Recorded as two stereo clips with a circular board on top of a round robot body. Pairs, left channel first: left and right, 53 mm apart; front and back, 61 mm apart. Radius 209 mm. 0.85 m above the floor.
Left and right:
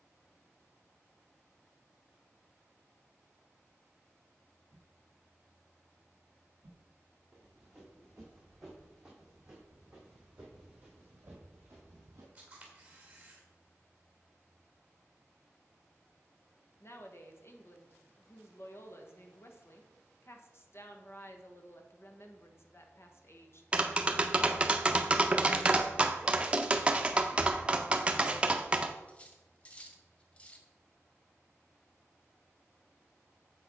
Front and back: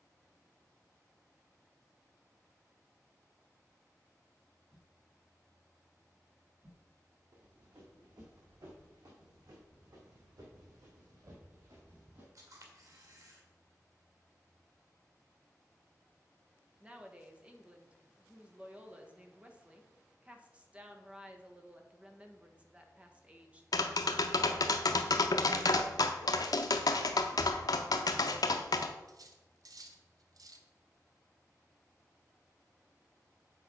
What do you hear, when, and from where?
4.7 s a whoosh: 135° right, 1.6 m
7.3 s running footsteps: straight behind, 3.5 m; by 12.2 s 125° right, 1.5 m
12.3 s a camera shutter: 155° right, 2 m
16.8 s a woman speaking: 115° left, 1.5 m
23.7 s tapping: 20° right, 0.5 m
29.1 s cutlery clinking: 160° left, 0.8 m